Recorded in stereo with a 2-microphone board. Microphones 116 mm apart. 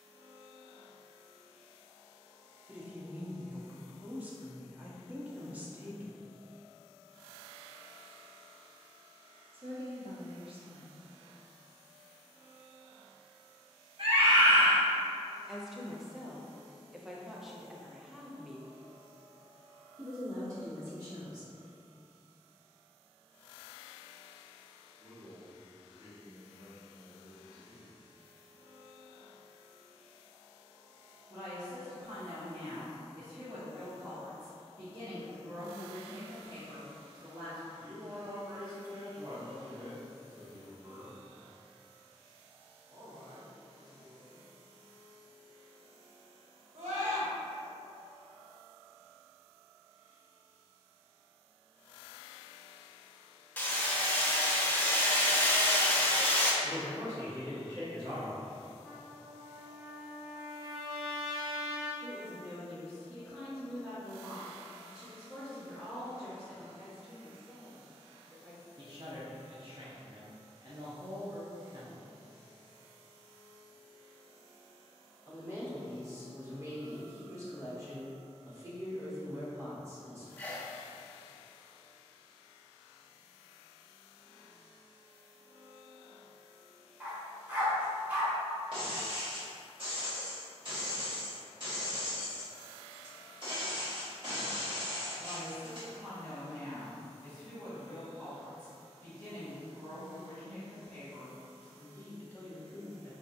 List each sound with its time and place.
2.7 s a woman speaking: 10° right (ahead or behind), 0.6 m
9.5 s a woman speaking: 55° right (ahead or behind), 0.8 m
14.0 s a scream: 55° right (ahead or behind), 1.2 m
15.5 s a woman speaking: 5° right (ahead or behind), 0.5 m
20.0 s a woman speaking: 30° right (ahead or behind), 1.9 m
25.0 s a man speaking: 60° right (ahead or behind), 1.8 m
31.3 s a woman speaking: 40° right (ahead or behind), 0.9 m
37.8 s a man speaking: 30° right (ahead or behind), 0.6 m
42.9 s a man speaking: 40° right (ahead or behind), 0.8 m
46.8 s a scream: 75° right (ahead or behind), 1.3 m
53.6 s hammering: 15° left (ahead or behind), 0.5 m
56.6 s a man speaking: 30° right (ahead or behind), 1.6 m
58.8 s a trumpet: 15° right (ahead or behind), 1.2 m
62.0 s a woman speaking: 5° right (ahead or behind), 1.3 m
66.8 s a woman speaking: 5° right (ahead or behind), 2.0 m
68.8 s a man speaking: 40° right (ahead or behind), 0.5 m
75.3 s a woman speaking: 25° right (ahead or behind), 1.5 m
80.4 s a sneeze: 15° left (ahead or behind), 0.5 m
87.0 s a dog barking: 15° right (ahead or behind), 0.9 m
88.7 s breaking glass: 45° right (ahead or behind), 1.3 m
95.2 s a woman speaking: 5° left (ahead or behind), 1.7 m
101.8 s a man speaking: 20° left (ahead or behind), 0.5 m